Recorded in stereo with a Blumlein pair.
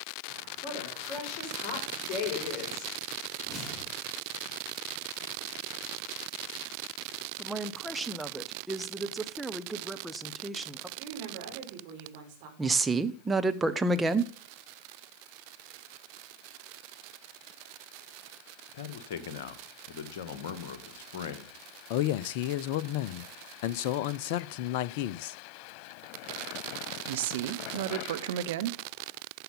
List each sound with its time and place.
0.6 s a woman speaking: 25° left, 7 m
3.4 s a whoosh: 5° left, 3 m
7.4 s a woman speaking: 5° right, 0.9 m
11.0 s a woman speaking: 45° right, 5 m
12.6 s a woman speaking: 15° right, 0.9 m
18.7 s a man speaking: 55° left, 1.6 m
21.9 s a man speaking: 45° left, 0.7 m
27.1 s a woman speaking: 55° right, 1.0 m